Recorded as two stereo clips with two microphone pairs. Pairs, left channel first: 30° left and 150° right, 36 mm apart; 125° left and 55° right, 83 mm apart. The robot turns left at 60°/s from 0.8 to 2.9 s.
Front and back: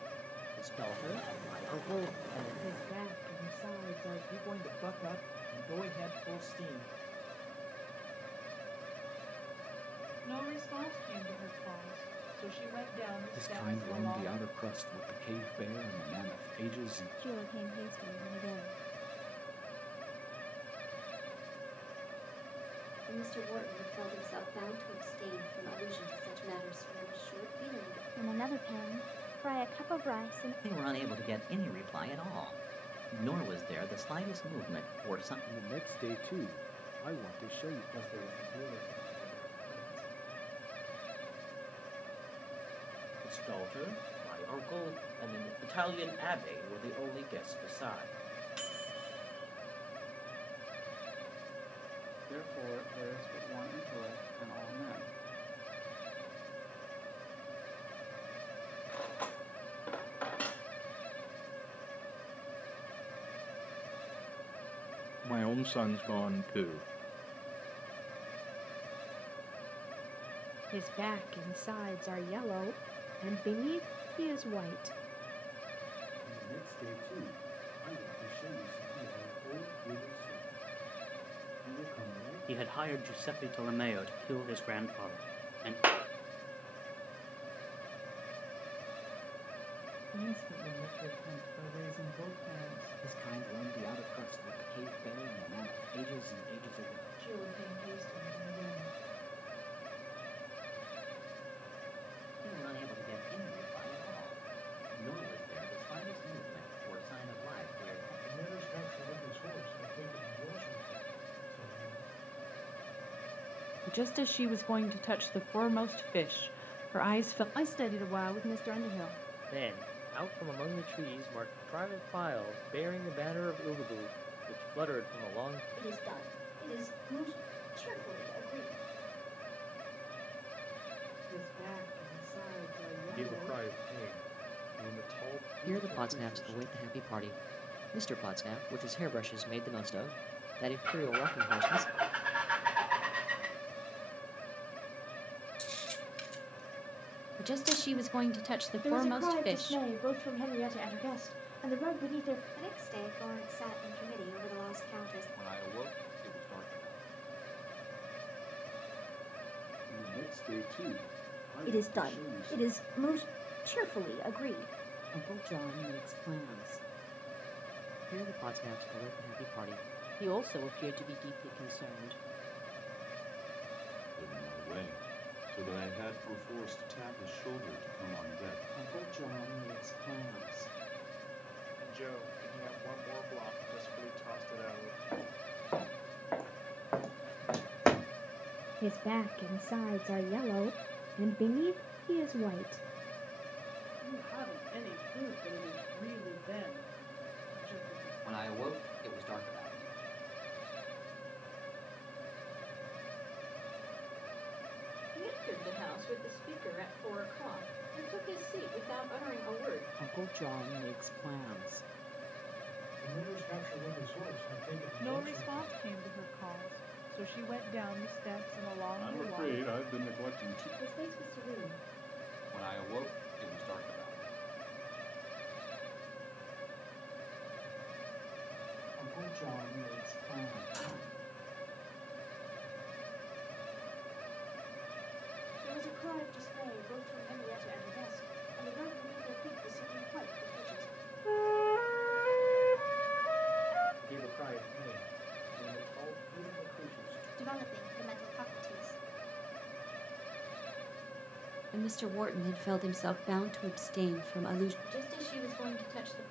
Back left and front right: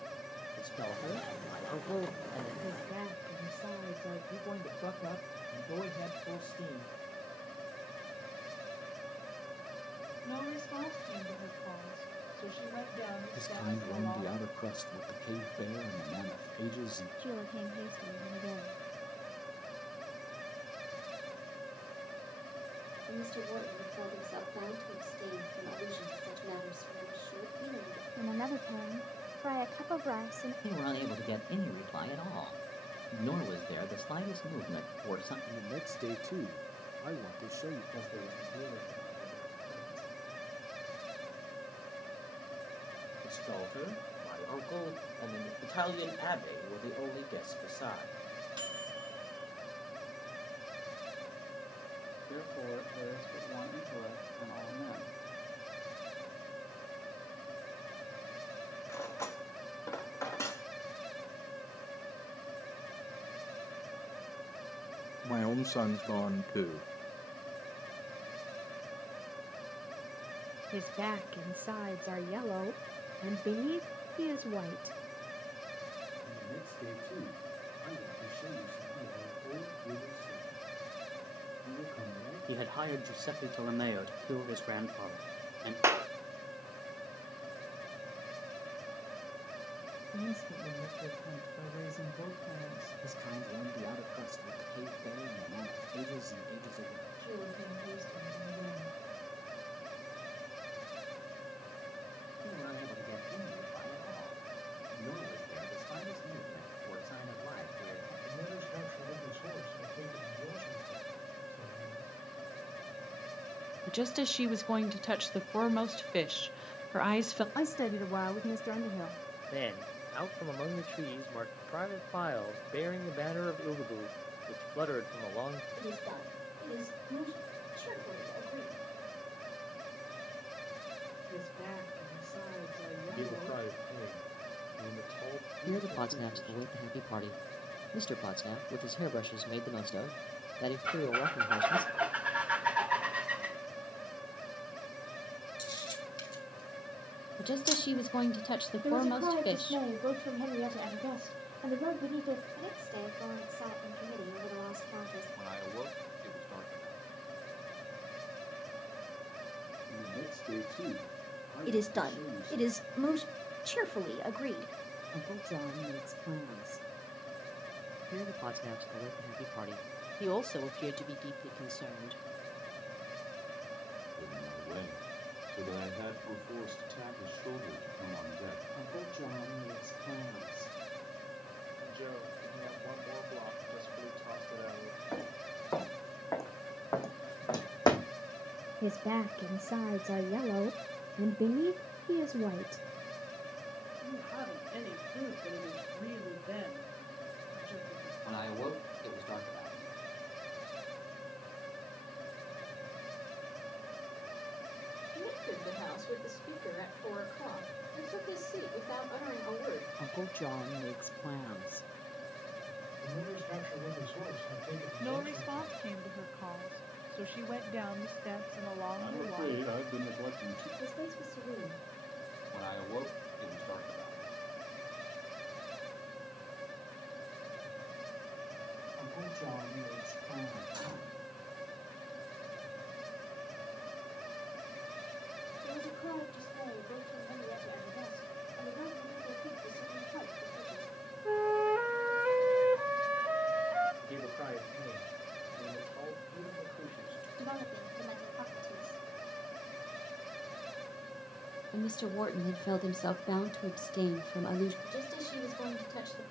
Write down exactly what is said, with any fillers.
his daughter, my uncle, and his back. And besides, uh, you're going to buck up and go ahead full steam. No response came to her calls, so she went down the steps. His kind roamed the outer crust with the cave bear and the mammoth ages. And Sheila came hastily in again. And Mister Wharton had felt himself bound to abstain from allusion to such matters for a short period. In another pan, fry a cup of rice and... They were unable to get any reply at all, nor was there the slightest movement or something. And the next day, too, I want to show you, because there was the word of another of their friends. His daughter, my uncle, and an Italian abbé were the only guests beside. Therefore, there is but one intellect in all men. My own son's gone too. His back and sides are yellow, and beneath he is white. And the next day, too, I want to show you something of our old river silver. You will come right. He had hired Giuseppe Tolomeo to kill his grandfather, and instantly left the attempt by raising both hands. His kind roamed the outer crust with the cave bear and the mammoth ages and ages ago. Sheila came hastily in again. They were unable to get any reply at all, nor was there the slightest movement or sign of life where... The man who's captured Ripley's horse, I take it, was also caught, said Mary. Just as she was going to touch the foremost fish, her eyes fell... I studied a while with Mister Underhill. Then, out from among the trees marked private files bearing the banner of Ulvibooth, which fluttered from a long... It is done. It is most cheerfully agreed. His back and sides are yellow. He gave a cry of pain. And when the tall... Here the Potsnaps await the happy party. Mister Potsnap, with his hairbrushes made the most of, that imperial rocking horses... But just as she was going to touch the there foremost was a cry fish... of dismay, both from Henrietta and her guest, and the rug beneath her... The next day, Florence sat in committee over the lost countess. When I awoke, it was dark about. And the next day, too, I it is done. It is most cheerfully agreed. Uncle John makes plans. Here the Potsnaps await the happy party. He also appeared to be deeply concerned. Stood in my way, so that I had perforce to tap his shoulder to come on deck. Uncle John makes plans. And Joe, picking up one more block, desperately tossed it out. His back and sides are yellow, and beneath he is white. You haven't any proof that it is really Ben, objected her. When I awoke, it was dark about me. He entered the house with the speaker at four o'clock and took his seat without uttering a word. Uncle John makes plans. The man who's captured Ripley's horse, I take it. No response came to her calls. So she went down the steps and along I'm the walk. I'm afraid I've been neglecting to... His face was serene. When I awoke, it was dark about me. Uncle John makes plans. There was a cry of dismay, both from Henrietta and her guest, and the rug beneath their feet was singing white with hitches. He gave a cry of pain. When the tall, beautiful creatures developing the mental faculties. And Mister Wharton had felt himself bound to abstain from allusion. Just as she was going to touch the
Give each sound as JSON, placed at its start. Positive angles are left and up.
{"t": 0.6, "sound": "a man speaking", "azimuth_deg": 125, "distance_m": 0.6}
{"t": 2.6, "sound": "a woman speaking", "azimuth_deg": -95, "distance_m": 1.0}
{"t": 4.3, "sound": "a man speaking", "azimuth_deg": 115, "distance_m": 1.3}
{"t": 10.2, "sound": "a woman speaking", "azimuth_deg": 150, "distance_m": 2.5}
{"t": 13.3, "sound": "a man speaking", "azimuth_deg": 155, "distance_m": 0.6}
{"t": 17.2, "sound": "a woman speaking", "azimuth_deg": 15, "distance_m": 0.6}
{"t": 23.1, "sound": "a woman speaking", "azimuth_deg": -35, "distance_m": 3.5}
{"t": 28.2, "sound": "a woman speaking", "azimuth_deg": -110, "distance_m": 0.5}
{"t": 30.6, "sound": "a man speaking", "azimuth_deg": 130, "distance_m": 1.1}
{"t": 35.5, "sound": "a man speaking", "azimuth_deg": -5, "distance_m": 0.6}
{"t": 37.9, "sound": "a man speaking", "azimuth_deg": 160, "distance_m": 3.5}
{"t": 43.2, "sound": "a man speaking", "azimuth_deg": 160, "distance_m": 1.6}
{"t": 48.6, "sound": "a microwave", "azimuth_deg": -75, "distance_m": 1.3}
{"t": 52.3, "sound": "a man speaking", "azimuth_deg": 155, "distance_m": 1.5}
{"t": 58.9, "sound": "cutlery clinking", "azimuth_deg": 70, "distance_m": 1.1}
{"t": 65.2, "sound": "a man speaking", "azimuth_deg": 80, "distance_m": 0.7}
{"t": 70.7, "sound": "a woman speaking", "azimuth_deg": -110, "distance_m": 0.7}
{"t": 76.2, "sound": "a man speaking", "azimuth_deg": 60, "distance_m": 2.0}
{"t": 82.5, "sound": "a man speaking", "azimuth_deg": -90, "distance_m": 1.0}
{"t": 85.8, "sound": "a clap", "azimuth_deg": -110, "distance_m": 0.8}
{"t": 90.1, "sound": "a woman speaking", "azimuth_deg": 180, "distance_m": 1.2}
{"t": 93.0, "sound": "a man speaking", "azimuth_deg": -10, "distance_m": 1.1}
{"t": 97.2, "sound": "a woman speaking", "azimuth_deg": -80, "distance_m": 4.5}
{"t": 102.4, "sound": "a man speaking", "azimuth_deg": 80, "distance_m": 2.5}
{"t": 108.2, "sound": "a man speaking", "azimuth_deg": 5, "distance_m": 3.0}
{"t": 113.9, "sound": "a woman speaking", "azimuth_deg": 30, "distance_m": 0.6}
{"t": 117.5, "sound": "a woman speaking", "azimuth_deg": 85, "distance_m": 0.6}
{"t": 119.5, "sound": "a man speaking", "azimuth_deg": -175, "distance_m": 0.6}
{"t": 125.8, "sound": "a woman speaking", "azimuth_deg": -55, "distance_m": 4.5}
{"t": 131.3, "sound": "a woman speaking", "azimuth_deg": -150, "distance_m": 2.5}
{"t": 133.1, "sound": "a man speaking", "azimuth_deg": 125, "distance_m": 1.1}
{"t": 135.7, "sound": "a man speaking", "azimuth_deg": 110, "distance_m": 0.6}
{"t": 140.8, "sound": "a squeak", "azimuth_deg": -120, "distance_m": 0.5}
{"t": 145.6, "sound": "a camera shutter", "azimuth_deg": 100, "distance_m": 4.0}
{"t": 147.4, "sound": "a woman speaking", "azimuth_deg": 135, "distance_m": 0.9}
{"t": 148.8, "sound": "a woman speaking", "azimuth_deg": -40, "distance_m": 1.6}
{"t": 152.6, "sound": "a woman speaking", "azimuth_deg": -40, "distance_m": 3.5}
{"t": 155.4, "sound": "a man speaking", "azimuth_deg": 15, "distance_m": 0.9}
{"t": 159.9, "sound": "a man speaking", "azimuth_deg": 90, "distance_m": 1.6}
{"t": 161.7, "sound": "a woman speaking", "azimuth_deg": 40, "distance_m": 1.0}
{"t": 165.1, "sound": "a woman speaking", "azimuth_deg": -90, "distance_m": 0.7}
{"t": 168.1, "sound": "a man speaking", "azimuth_deg": -125, "distance_m": 0.6}
{"t": 170.2, "sound": "a woman speaking", "azimuth_deg": -155, "distance_m": 0.6}
{"t": 174.2, "sound": "a man speaking", "azimuth_deg": -70, "distance_m": 2.5}
{"t": 178.8, "sound": "a woman speaking", "azimuth_deg": 115, "distance_m": 3.0}
{"t": 181.8, "sound": "a man speaking", "azimuth_deg": -45, "distance_m": 1.2}
{"t": 185.1, "sound": "footsteps", "azimuth_deg": 65, "distance_m": 3.0}
{"t": 188.8, "sound": "a woman speaking", "azimuth_deg": -110, "distance_m": 0.6}
{"t": 194.0, "sound": "a woman speaking", "azimuth_deg": -120, "distance_m": 2.0}
{"t": 198.2, "sound": "a man speaking", "azimuth_deg": 125, "distance_m": 2.5}
{"t": 205.2, "sound": "a woman speaking", "azimuth_deg": 165, "distance_m": 4.5}
{"t": 210.0, "sound": "a woman speaking", "azimuth_deg": -165, "distance_m": 0.5}
{"t": 213.0, "sound": "a man speaking", "azimuth_deg": 10, "distance_m": 3.0}
{"t": 215.0, "sound": "a woman speaking", "azimuth_deg": -125, "distance_m": 0.7}
{"t": 219.0, "sound": "a man speaking", "azimuth_deg": -55, "distance_m": 1.5}
{"t": 220.8, "sound": "a woman speaking", "azimuth_deg": 75, "distance_m": 2.5}
{"t": 222.5, "sound": "a man speaking", "azimuth_deg": 95, "distance_m": 2.5}
{"t": 229.0, "sound": "a woman speaking", "azimuth_deg": -90, "distance_m": 5.0}
{"t": 230.7, "sound": "a gunshot", "azimuth_deg": -65, "distance_m": 2.5}
{"t": 235.6, "sound": "a woman speaking", "azimuth_deg": 130, "distance_m": 3.0}
{"t": 241.2, "sound": "a flute", "azimuth_deg": 15, "distance_m": 0.6}
{"t": 244.0, "sound": "a man speaking", "azimuth_deg": 20, "distance_m": 1.8}
{"t": 247.4, "sound": "a woman speaking", "azimuth_deg": -40, "distance_m": 2.5}
{"t": 251.7, "sound": "a woman speaking", "azimuth_deg": 135, "distance_m": 1.2}
{"t": 254.8, "sound": "a woman speaking", "azimuth_deg": 90, "distance_m": 4.0}